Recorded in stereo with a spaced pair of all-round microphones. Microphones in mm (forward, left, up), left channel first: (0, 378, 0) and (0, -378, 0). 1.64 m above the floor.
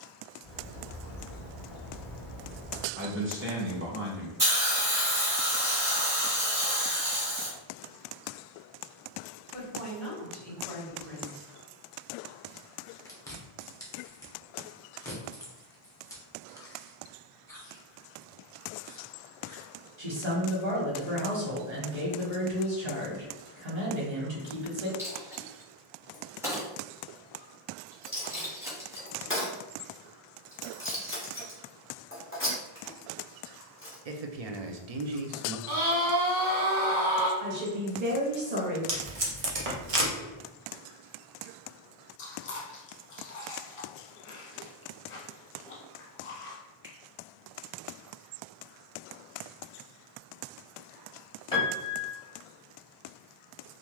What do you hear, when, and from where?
0.4 s a bird: 65° right (ahead or behind), 1.6 m
3.0 s a man speaking: 20° right (ahead or behind), 0.6 m
4.4 s a hiss: 45° right (ahead or behind), 1.7 m
9.5 s a woman speaking: 50° right (ahead or behind), 1.7 m
13.1 s chewing: 5° left (ahead or behind), 0.7 m
20.0 s a man speaking: 65° right (ahead or behind), 1.4 m
25.0 s a dropped coin: 5° right (ahead or behind), 1.1 m
28.1 s a dropped coin: 15° left (ahead or behind), 1.1 m
34.0 s a man speaking: 60° right (ahead or behind), 0.6 m
35.7 s a scream: 60° right (ahead or behind), 1.5 m
37.4 s a woman speaking: 70° right (ahead or behind), 0.9 m
38.9 s tape being pulled: 55° right (ahead or behind), 0.7 m
42.2 s chewing: 45° left (ahead or behind), 0.7 m
46.8 s a finger snap: 20° right (ahead or behind), 0.5 m
51.5 s a piano: 5° left (ahead or behind), 1.0 m